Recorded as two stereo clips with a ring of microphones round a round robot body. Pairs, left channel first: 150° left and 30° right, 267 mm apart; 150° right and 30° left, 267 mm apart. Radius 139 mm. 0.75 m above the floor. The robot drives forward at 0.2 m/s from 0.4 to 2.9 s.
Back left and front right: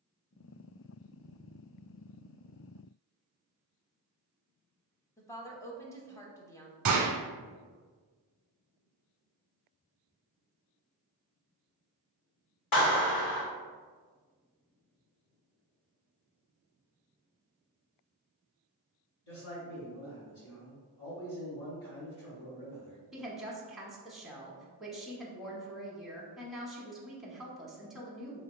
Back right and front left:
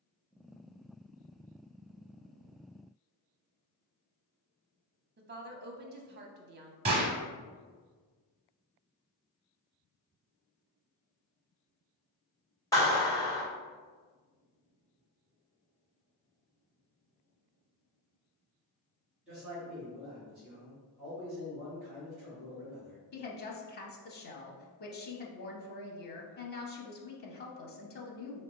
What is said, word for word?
The father opened his heart to Bianca. Just like me when I was young, always in one kind of trouble or another. She had just cast the shell, which she had worn for a year, and now she was weak and helpless until the new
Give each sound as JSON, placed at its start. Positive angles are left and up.
{"t": 5.2, "sound": "a woman speaking", "azimuth_deg": 75, "distance_m": 0.6}
{"t": 6.8, "sound": "a gunshot", "azimuth_deg": -15, "distance_m": 0.6}
{"t": 12.7, "sound": "a clap", "azimuth_deg": 130, "distance_m": 1.6}
{"t": 19.3, "sound": "a man speaking", "azimuth_deg": 120, "distance_m": 1.8}
{"t": 23.1, "sound": "a woman speaking", "azimuth_deg": -120, "distance_m": 0.7}